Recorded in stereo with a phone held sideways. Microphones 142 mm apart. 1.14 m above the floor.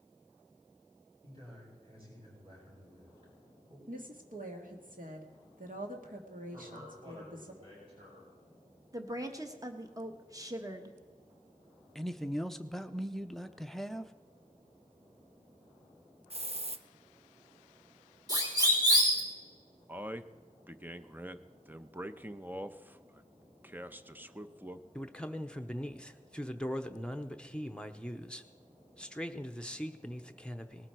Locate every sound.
1.2 s a man speaking: 40° right (ahead or behind), 9 m
3.9 s a woman speaking: 75° right (ahead or behind), 1.9 m
6.5 s a man speaking: 40° right (ahead or behind), 5.5 m
8.9 s a woman speaking: 25° right (ahead or behind), 1.2 m
11.9 s a man speaking: 5° left (ahead or behind), 0.6 m
16.3 s a hiss: 45° right (ahead or behind), 0.5 m
18.3 s a siren: 25° right (ahead or behind), 3 m
19.9 s a man speaking: 15° right (ahead or behind), 0.6 m
24.9 s a man speaking: 5° left (ahead or behind), 0.7 m